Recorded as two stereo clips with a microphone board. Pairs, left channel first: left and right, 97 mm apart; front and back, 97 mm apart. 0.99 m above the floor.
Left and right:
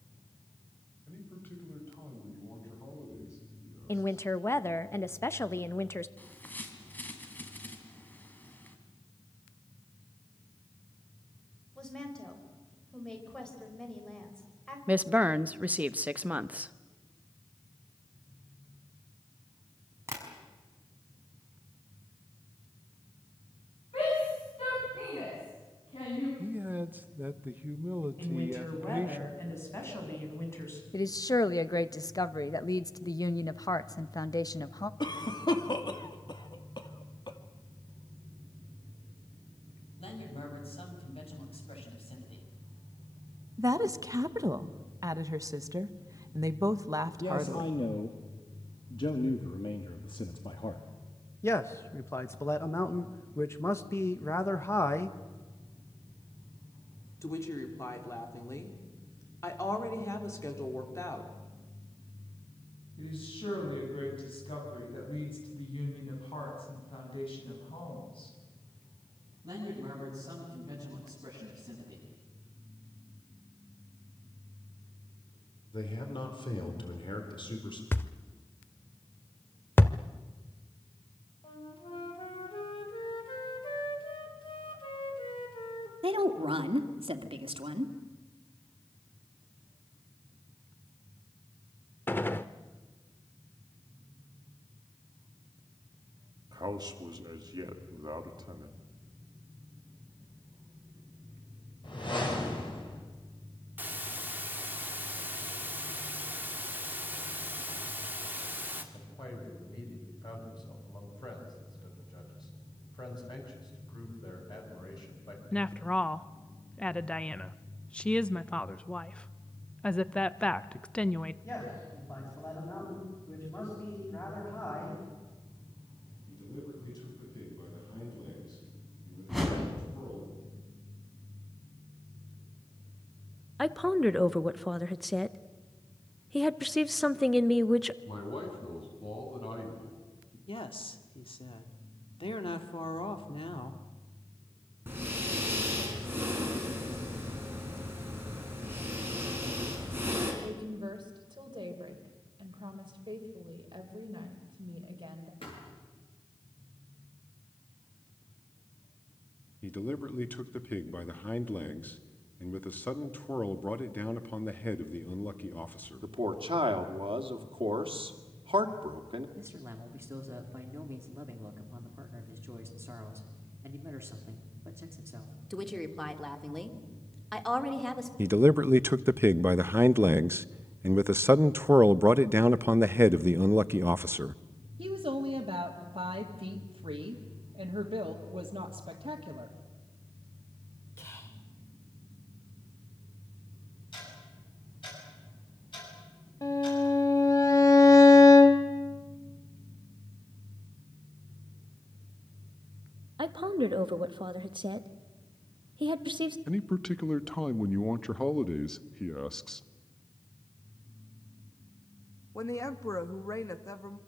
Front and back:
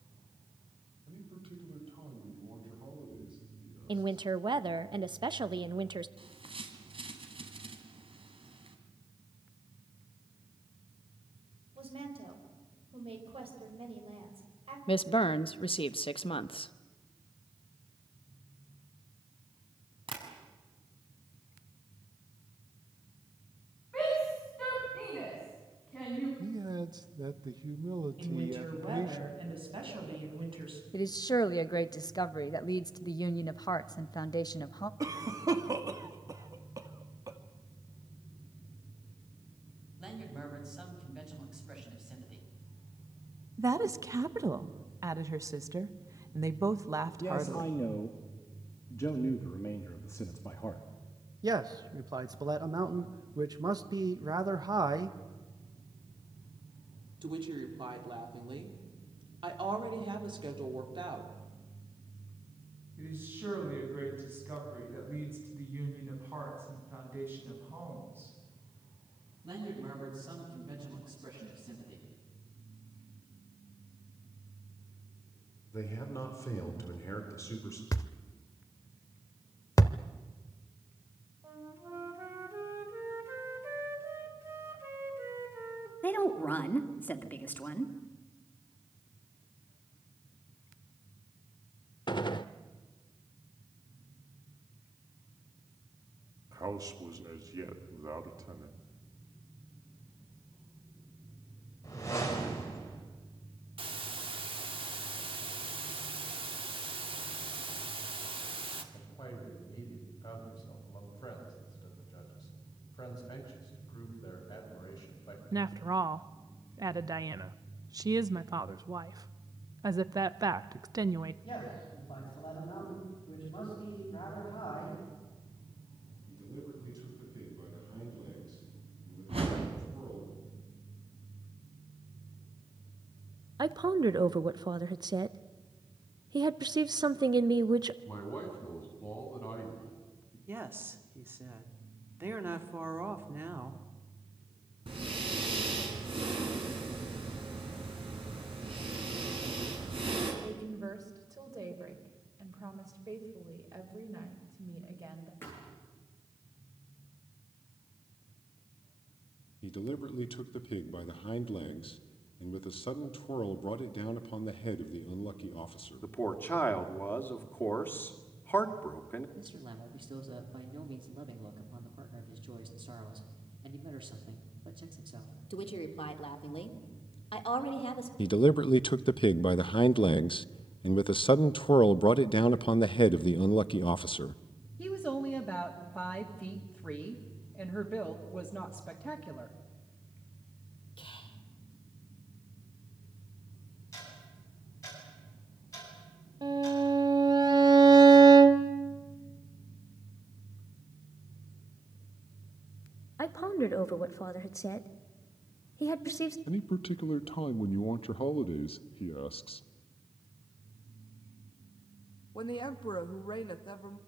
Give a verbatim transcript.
Any particular time when you want your holidays to be? Uh, in winter weather, and especially in winter. Was Manto, who made quest through many lands. Miss Burns received six months. He adds that the humility in winter and weather, patience, and especially in winter. It is surely a great discovery that leads to the union of hearts and foundation of hope. Lanyard murmured some conventional expression of sympathy. That is capital, added her sister, and they both laughed yes, heartily. Yes, I know. Joe knew the remainder of the sentence by heart. Yes, replied Spilett, a mountain which must be rather high. To which he replied laughingly, I already have a schedule worked out. It is surely a great discovery that leads to the union of hearts and foundation of homes. Lanyard murmured some conventional expression of sympathy. They have not failed to inherit the super... They don't run, said the biggest one. House was as yet without a tenant. A private meeting found himself among friends instead of judges. Friends anxious to prove their admiration. And after all, added Diana, she is my father's wife, as if that fact extenuated. Yes, replied Spilett, a mountain which must be rather high. He deliberately took the pig by the hind legs, and with his hand furled. I pondered over what father had said. He had perceived something in me which... My wife knows all that I do. Yes, he said. They are not far off now. They conversed till daybreak, and promised faithfully every night to meet again. He deliberately took the pig by the hind legs, and with a sudden twirl brought it down upon the head of the unlucky officer. The poor child was, of course, heartbroken. Mister Lamel bestows a by no means loving look upon the partner of his joys and sorrows, and he mutters something, but checks himself. To which he replied laughingly, I already have a... He deliberately took the pig by the hind legs, and with a sudden twirl brought it down upon the head of the unlucky officer. He was only about five feet three, and her build was not spectacular. I pondered over what father had said. He had perceived... Any particular time when you want your holidays, he asks. When the emperor who reigneth ever...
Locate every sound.
1.1 s a man speaking: 160° left, 6 m; by 4.3 s 145° left, 10.5 m
3.9 s a woman speaking: 150° left, 0.9 m
6.2 s a bird: 160° left, 3 m
11.8 s a woman speaking: 170° left, 4 m
14.9 s a woman speaking: 15° right, 0.8 m
20.1 s tapping: 150° right, 5 m
23.9 s a shout: 80° left, 8.5 m
26.4 s a man speaking: 155° right, 1.2 m
28.2 s a woman speaking: 155° left, 6.5 m
30.9 s a woman speaking: 40° left, 0.9 m
35.0 s a cough: 130° left, 2.5 m
40.0 s a man speaking: 95° left, 6 m
43.6 s a woman speaking: 135° right, 1.1 m
47.2 s a man speaking: 60° left, 1.5 m
51.4 s a man speaking: 145° left, 1.3 m
57.2 s a woman speaking: 150° left, 3 m
63.0 s a woman speaking: 110° left, 8 m
69.4 s a man speaking: 145° right, 9 m
75.7 s a man speaking: 55° left, 4 m
77.9 s a thud: 35° left, 0.8 m
81.4 s a flute: 115° left, 3 m
86.0 s a woman speaking: 70° right, 1.9 m
92.1 s a gunshot: 25° left, 0.9 m
96.5 s a man speaking: 130° right, 2.5 m
101.8 s a whoosh: 55° left, 5.5 m
103.8 s a hiss: 160° right, 2.5 m
108.9 s a man speaking: 45° left, 5.5 m
115.5 s a woman speaking: 165° left, 0.6 m
121.4 s a man speaking: 30° left, 7 m
126.3 s a man speaking: 135° left, 9.5 m
129.3 s a whoosh: straight behind, 5.5 m
133.6 s a woman speaking: straight behind, 0.7 m
138.1 s a man speaking: 65° left, 8.5 m
140.5 s a woman speaking: 110° left, 2 m
144.9 s breathing: 160° right, 5 m
150.4 s a woman speaking: 130° right, 4 m
155.4 s a thud: 65° left, 8.5 m
159.6 s a man speaking: 20° left, 1.5 m
166.0 s a man speaking: 70° right, 2 m
169.4 s a man speaking: 150° right, 2.5 m
175.5 s a woman speaking: straight ahead, 2.5 m
178.2 s a man speaking: 25° right, 0.6 m
184.8 s a woman speaking: 90° right, 2 m
191.0 s whispering: 25° left, 3 m
193.9 s ticking: 55° left, 9.5 m
196.4 s a violin: 140° left, 1.6 m
203.2 s a woman speaking: 55° right, 1.1 m
206.5 s a man speaking: 5° left, 0.9 m
212.3 s a woman speaking: 30° left, 1.1 m